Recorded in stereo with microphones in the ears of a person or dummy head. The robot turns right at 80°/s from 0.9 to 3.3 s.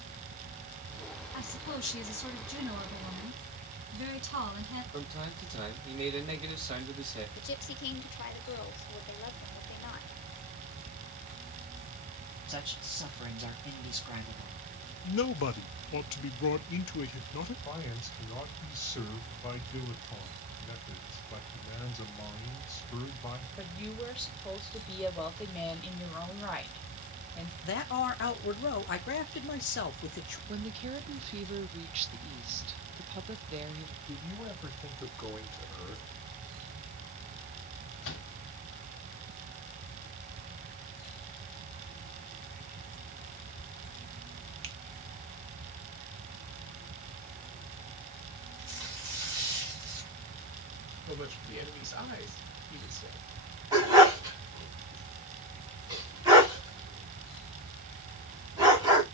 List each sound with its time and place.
1.3 s a woman speaking: 95° left, 1.8 m; by 4.8 s 105° right, 1.8 m
4.9 s a man speaking: 40° right (ahead or behind), 1.4 m
7.3 s a woman speaking: 65° left (ahead or behind), 1.0 m
12.5 s a man speaking: 25° right (ahead or behind), 1.5 m
15.0 s a man speaking: 70° left (ahead or behind), 0.6 m
17.6 s a man speaking: 20° left (ahead or behind), 1.1 m
23.6 s a woman speaking: 5° left (ahead or behind), 1.3 m
27.6 s a man speaking: 55° left (ahead or behind), 0.7 m
30.5 s a woman speaking: 40° right (ahead or behind), 0.5 m
34.1 s a man speaking: 10° right (ahead or behind), 1.6 m
38.0 s a microwave: 75° left (ahead or behind), 1.2 m
44.6 s a finger snap: 75° right (ahead or behind), 0.7 m
48.6 s tearing paper: 60° right (ahead or behind), 1.5 m
51.1 s a woman speaking: 70° right (ahead or behind), 1.7 m
53.7 s a dog barking: 20° right (ahead or behind), 1.7 m